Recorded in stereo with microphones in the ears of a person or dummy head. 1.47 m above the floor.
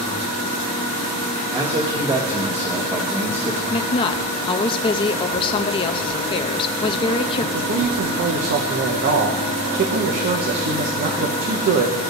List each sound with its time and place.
1.5 s a man speaking: 20° right (ahead or behind), 1.6 m
3.7 s a woman speaking: 25° left (ahead or behind), 0.7 m
7.5 s a man speaking: 50° right (ahead or behind), 0.9 m